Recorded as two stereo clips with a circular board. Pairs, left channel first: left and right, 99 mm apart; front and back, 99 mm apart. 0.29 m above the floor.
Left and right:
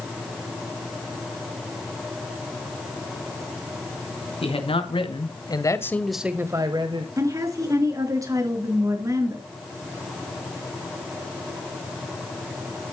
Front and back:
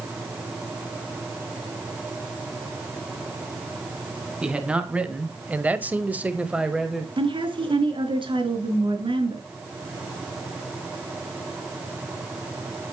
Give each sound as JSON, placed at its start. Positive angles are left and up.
{"t": 4.4, "sound": "a man speaking", "azimuth_deg": 100, "distance_m": 3.0}
{"t": 7.2, "sound": "a woman speaking", "azimuth_deg": -145, "distance_m": 4.5}